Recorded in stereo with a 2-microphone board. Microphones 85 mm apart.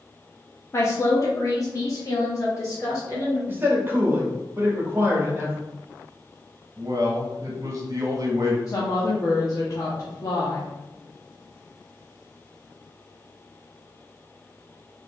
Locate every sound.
0.7 s a woman speaking: 35° left (ahead or behind), 0.8 m; by 3.4 s 40° left (ahead or behind), 2 m
3.5 s a man speaking: 25° right (ahead or behind), 1.1 m
6.8 s a man speaking: 40° right (ahead or behind), 1.3 m
8.7 s a woman speaking: 40° left (ahead or behind), 0.8 m